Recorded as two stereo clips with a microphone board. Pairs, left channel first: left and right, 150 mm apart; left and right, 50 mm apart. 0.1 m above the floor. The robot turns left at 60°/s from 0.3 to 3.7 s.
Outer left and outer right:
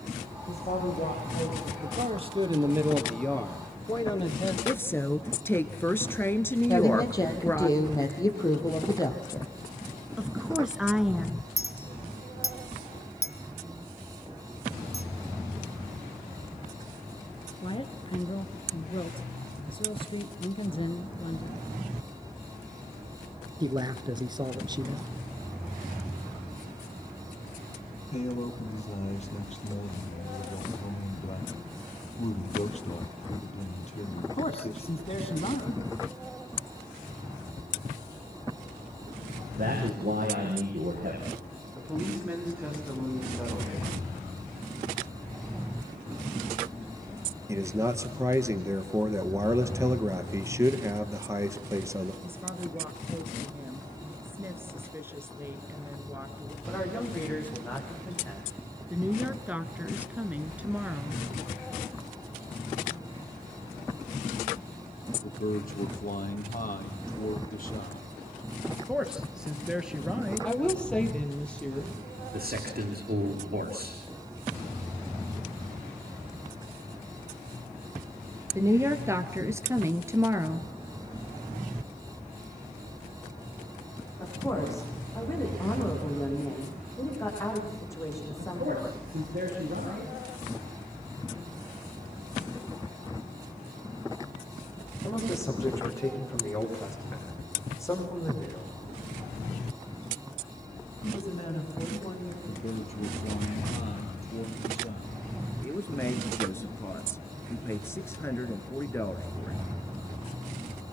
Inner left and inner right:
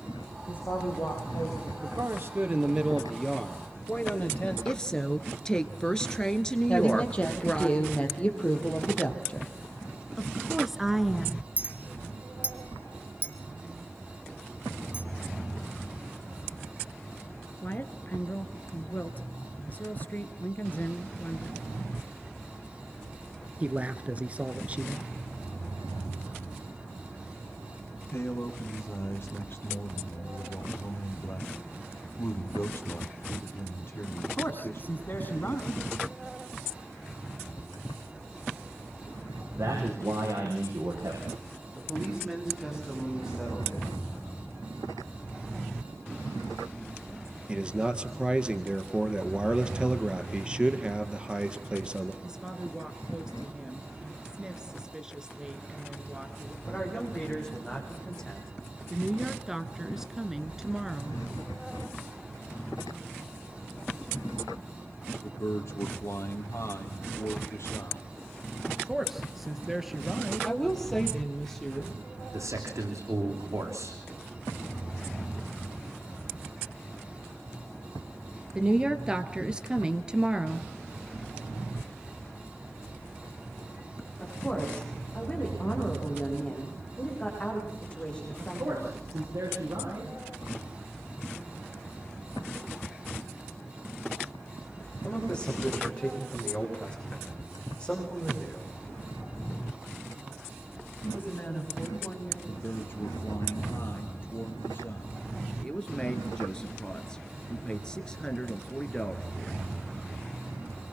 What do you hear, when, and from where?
0.5 s a woman speaking: 145° left, 6 m; by 1.7 s 70° left, 6 m
1.8 s a man speaking: 105° right, 2.0 m; by 4.5 s 140° left, 2.0 m
4.7 s a woman speaking: 15° left (ahead or behind), 1.2 m
6.7 s a woman speaking: 20° left (ahead or behind), 3.5 m
10.2 s a woman speaking: 5° right (ahead or behind), 1.1 m
11.6 s a clink: 45° left (ahead or behind), 1.4 m
17.6 s a woman speaking: 35° left (ahead or behind), 1.4 m
23.6 s a man speaking: 30° right (ahead or behind), 1.2 m
28.1 s a man speaking: 45° left (ahead or behind), 3.5 m
34.2 s a man speaking: 45° left (ahead or behind), 4 m
39.5 s a man speaking: 70° right (ahead or behind), 5.5 m
41.8 s a man speaking: 10° right (ahead or behind), 9 m
47.5 s a man speaking: 20° right (ahead or behind), 1.9 m
52.2 s a woman speaking: 15° right (ahead or behind), 1.8 m
56.6 s a man speaking: 10° left (ahead or behind), 7 m
58.9 s a woman speaking: 10° right (ahead or behind), 1.1 m
65.2 s a man speaking: 65° left (ahead or behind), 3 m
68.7 s a man speaking: 5° right (ahead or behind), 2 m
70.4 s a woman speaking: 5° left (ahead or behind), 3.5 m
72.3 s a man speaking: 80° right, 7 m
78.5 s a woman speaking: 20° right (ahead or behind), 1.8 m
84.2 s a woman speaking: 20° left (ahead or behind), 7 m
88.4 s a man speaking: 70° right (ahead or behind), 8 m
95.0 s a man speaking: 15° left (ahead or behind), 9 m
101.0 s a woman speaking: 40° left (ahead or behind), 8 m
102.5 s a man speaking: 45° left (ahead or behind), 1.5 m
105.6 s a man speaking: 15° left (ahead or behind), 1.4 m